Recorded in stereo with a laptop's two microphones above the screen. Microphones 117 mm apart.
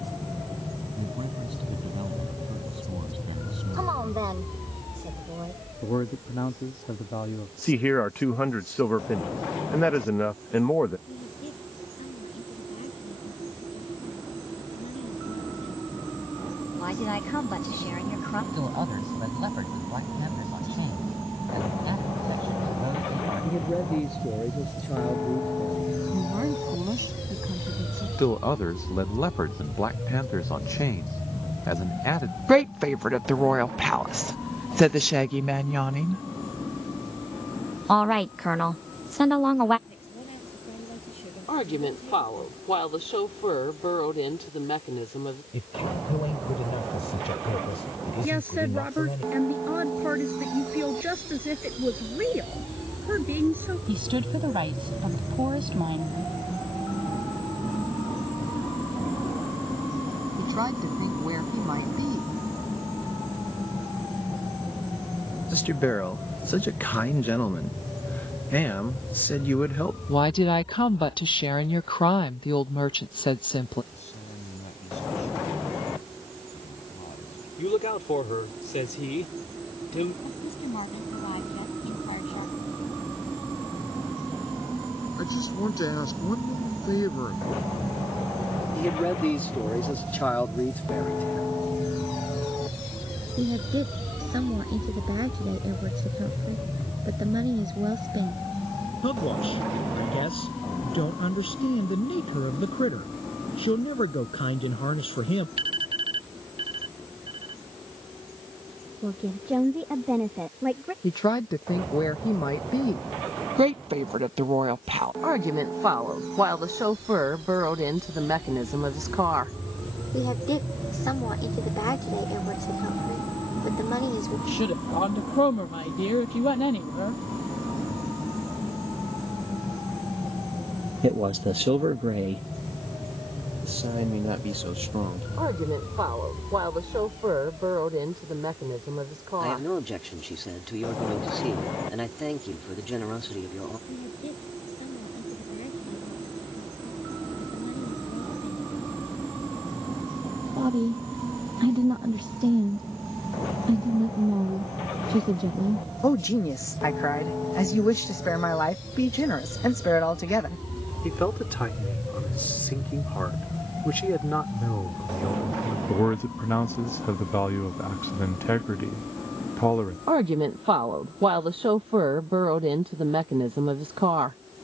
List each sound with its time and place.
0.9 s a man speaking: 55° right (ahead or behind)
3.8 s a woman speaking: 35° right (ahead or behind)
5.8 s a man speaking: 40° left (ahead or behind)
7.6 s a man speaking: 15° left (ahead or behind)
11.1 s a woman speaking: 75° left (ahead or behind)
16.8 s a woman speaking: 20° left (ahead or behind)
18.5 s a man speaking: 40° right (ahead or behind)
23.4 s a man speaking: 10° left (ahead or behind)
26.1 s a woman speaking: 30° right (ahead or behind)
28.2 s a man speaking: 25° left (ahead or behind)
32.5 s a woman speaking: 5° right (ahead or behind)
37.9 s a woman speaking: centre (ahead or behind)
39.9 s a woman speaking: 60° left (ahead or behind)
41.5 s a woman speaking: 65° left (ahead or behind)
45.5 s a man speaking: 60° left (ahead or behind)
48.2 s a woman speaking: 20° right (ahead or behind)
53.9 s a woman speaking: 45° right (ahead or behind)
60.4 s a woman speaking: 35° right (ahead or behind)
65.5 s a man speaking: 15° left (ahead or behind)
70.1 s a woman speaking: 45° left (ahead or behind)
73.9 s a man speaking: 75° left (ahead or behind)
77.6 s a man speaking: 80° left
80.2 s a woman speaking: 55° left (ahead or behind)
85.2 s a man speaking: 30° left (ahead or behind)
88.8 s a man speaking: 15° left (ahead or behind)
93.4 s a woman speaking: 35° right (ahead or behind)
99.0 s a man speaking: 55° left (ahead or behind)
105.6 s an alarm: 55° right (ahead or behind)
109.0 s a woman speaking: 15° right (ahead or behind)
111.0 s a woman speaking: 35° left (ahead or behind)
113.6 s a woman speaking: 55° right (ahead or behind)
115.2 s a woman speaking: 30° right (ahead or behind)
120.1 s a woman speaking: 35° left (ahead or behind)
124.5 s a woman speaking: 65° left (ahead or behind)
131.0 s a man speaking: 60° right (ahead or behind)
133.6 s a man speaking: 60° right (ahead or behind)
135.4 s a woman speaking: 40° right (ahead or behind)
139.4 s a man speaking: centre (ahead or behind)
143.9 s a woman speaking: 70° left (ahead or behind)
150.6 s a woman speaking: 40° right (ahead or behind)
156.0 s a man speaking: 25° left (ahead or behind)
161.0 s a man speaking: 15° left (ahead or behind)
165.9 s a man speaking: 20° left (ahead or behind)
170.1 s a woman speaking: 50° right (ahead or behind)